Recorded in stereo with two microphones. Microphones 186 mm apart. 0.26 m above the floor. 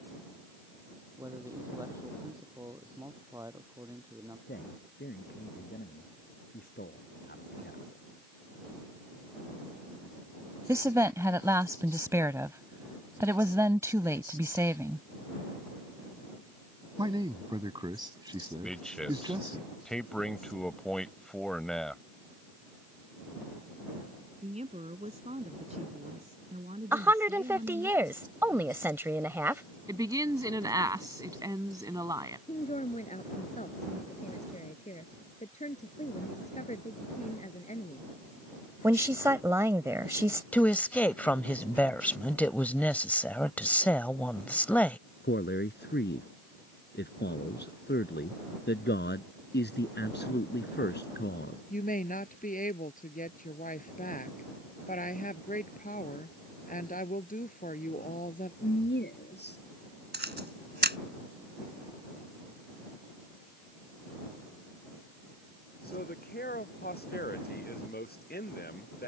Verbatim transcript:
Whether the intellectual principle is multiplied according to the number. King, fearing King Eugenemy, he stole out of the castle. This event had at last been despaired of, but it was then too late to be saving. My name, Brother Chris, she said, is Jessie. Tapering to a point fore and aft. The Emperor was fond of the two boys and wanted them to stay. A hundred and fifty years, only a century and a half. It begins in an ass, it ends in a lion. King Gorm went out himself to meet the famous charioteer, but turned to flee when he discovered they came as an enemy. When she sat lying there, she... To escape from his embarrassment, it was necessary to sell one of the slaves. Corollary three. It follows, thirdly, that God is the absolutely first cause. You may not be able to get your wife back, but I have great power, and I will do for you all that... Yes. So the care of posterity is most in them that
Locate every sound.
1.2 s a man speaking: 20° right (ahead or behind)
4.5 s a man speaking: 60° left (ahead or behind)
10.7 s a woman speaking: 15° right (ahead or behind)
17.0 s a man speaking: 25° right (ahead or behind)
18.6 s a man speaking: 5° left (ahead or behind)
24.4 s a woman speaking: 35° right (ahead or behind)
26.9 s a woman speaking: 10° right (ahead or behind)
29.9 s a woman speaking: 20° right (ahead or behind)
32.5 s a woman speaking: 40° left (ahead or behind)
38.8 s a woman speaking: 15° right (ahead or behind)
40.5 s a woman speaking: 10° left (ahead or behind)
45.2 s a man speaking: 70° left (ahead or behind)
51.7 s a woman speaking: 45° left (ahead or behind)
58.6 s a woman speaking: 65° left (ahead or behind)
60.1 s a camera shutter: 65° right (ahead or behind)
65.8 s a man speaking: 60° left (ahead or behind)